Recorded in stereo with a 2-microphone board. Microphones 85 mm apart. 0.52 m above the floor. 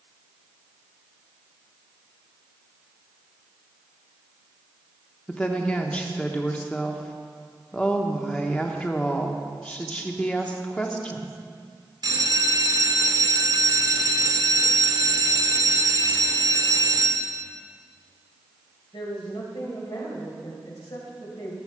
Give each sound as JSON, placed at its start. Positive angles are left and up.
{"t": 5.3, "sound": "a woman speaking", "side_deg": 15, "distance_m": 0.9}
{"t": 12.0, "sound": "a bell", "side_deg": -50, "distance_m": 0.8}
{"t": 18.9, "sound": "a woman speaking", "side_deg": 70, "distance_m": 3.0}